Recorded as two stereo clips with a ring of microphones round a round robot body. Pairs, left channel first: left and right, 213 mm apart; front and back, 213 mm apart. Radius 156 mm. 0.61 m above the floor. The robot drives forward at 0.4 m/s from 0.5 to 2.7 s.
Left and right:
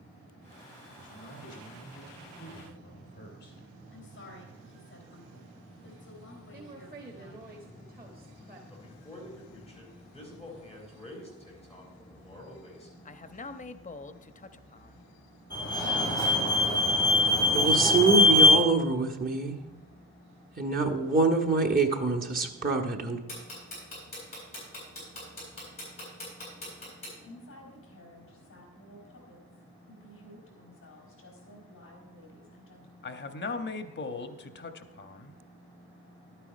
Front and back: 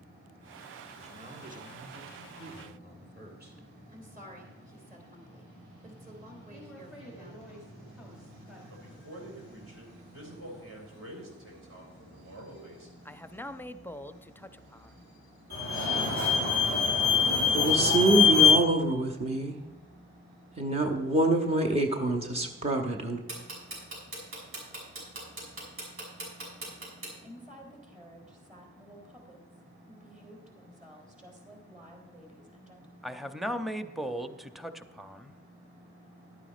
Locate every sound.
1.0 s a man speaking: 120° left, 1.7 m; by 3.7 s 140° left, 2 m
3.9 s a woman speaking: 130° left, 3.5 m
6.5 s a woman speaking: 95° right, 1.5 m
8.7 s a man speaking: 175° left, 4 m
13.1 s a man speaking: 75° left, 0.6 m
15.5 s a fire alarm: 170° right, 6 m
17.5 s a woman speaking: 125° right, 0.9 m
23.3 s ticking: 160° left, 6.5 m
27.2 s a woman speaking: 125° left, 4 m
33.0 s a man speaking: 90° left, 0.8 m